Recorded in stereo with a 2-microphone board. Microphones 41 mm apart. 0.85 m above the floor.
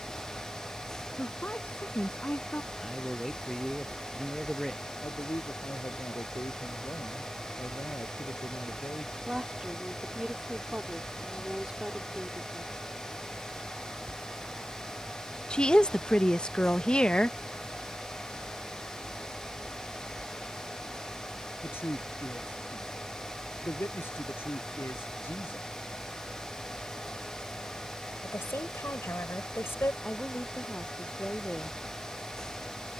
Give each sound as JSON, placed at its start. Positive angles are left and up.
{"t": 1.2, "sound": "a woman speaking", "side_deg": 40}
{"t": 2.7, "sound": "a man speaking", "side_deg": 5}
{"t": 5.0, "sound": "a man speaking", "side_deg": 75}
{"t": 9.3, "sound": "a woman speaking", "side_deg": -20}
{"t": 15.5, "sound": "a woman speaking", "side_deg": 20}
{"t": 21.6, "sound": "a man speaking", "side_deg": 65}
{"t": 28.2, "sound": "a woman speaking", "side_deg": 80}
{"t": 30.0, "sound": "a woman speaking", "side_deg": 30}